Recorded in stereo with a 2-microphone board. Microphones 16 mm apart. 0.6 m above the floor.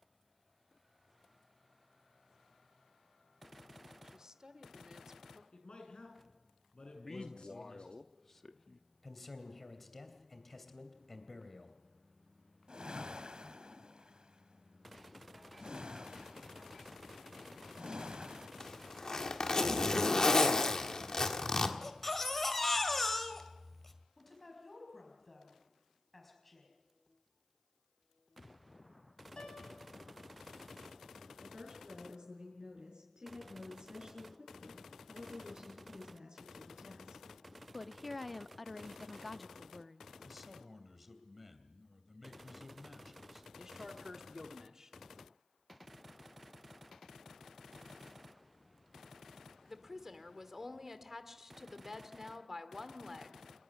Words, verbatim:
She's studied the man's... It might happen, but it Meanwhile, said he. Concerning Herod's death and testament and burial. But here I am uttering demagogical words. The suborners of men are the makers of matches. Ishtar cursed Gilgamesh. The prisoner was only attached to the bed now by one leg.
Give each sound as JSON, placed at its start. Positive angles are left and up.
{"t": 4.0, "sound": "a woman speaking", "side_deg": -45, "distance_m": 1.6}
{"t": 5.5, "sound": "a man speaking", "side_deg": 80, "distance_m": 6.5}
{"t": 7.0, "sound": "a man speaking", "side_deg": 15, "distance_m": 1.1}
{"t": 9.0, "sound": "a man speaking", "side_deg": 15, "distance_m": 3.0}
{"t": 12.7, "sound": "a whoosh", "side_deg": -60, "distance_m": 0.8}
{"t": 18.6, "sound": "a zipper", "side_deg": 40, "distance_m": 1.6}
{"t": 21.8, "sound": "a baby crying", "side_deg": 20, "distance_m": 1.7}
{"t": 24.2, "sound": "a woman speaking", "side_deg": 15, "distance_m": 4.5}
{"t": 29.4, "sound": "a piano", "side_deg": 80, "distance_m": 4.0}
{"t": 31.4, "sound": "a woman speaking", "side_deg": -60, "distance_m": 6.5}
{"t": 37.7, "sound": "a woman speaking", "side_deg": -5, "distance_m": 0.6}
{"t": 40.2, "sound": "a man speaking", "side_deg": -15, "distance_m": 2.5}
{"t": 43.6, "sound": "a man speaking", "side_deg": -35, "distance_m": 1.2}
{"t": 49.7, "sound": "a woman speaking", "side_deg": -20, "distance_m": 1.7}